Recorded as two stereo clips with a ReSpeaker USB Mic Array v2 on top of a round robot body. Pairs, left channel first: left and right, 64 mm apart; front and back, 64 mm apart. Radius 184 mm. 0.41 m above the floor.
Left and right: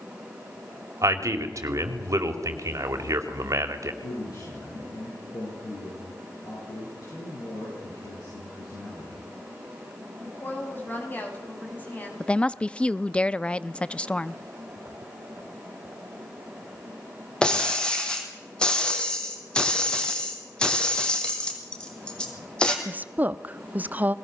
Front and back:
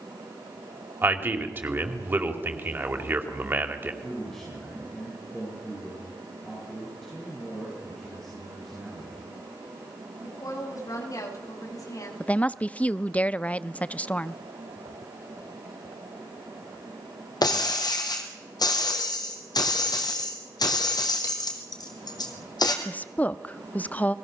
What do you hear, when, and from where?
1.0 s a man speaking: 125° right, 2.5 m
4.0 s a man speaking: 85° left, 9 m
10.2 s a woman speaking: 30° left, 5.5 m
12.2 s a woman speaking: 40° left, 0.8 m
17.4 s breaking glass: 15° left, 2.5 m
22.9 s a woman speaking: 50° right, 1.0 m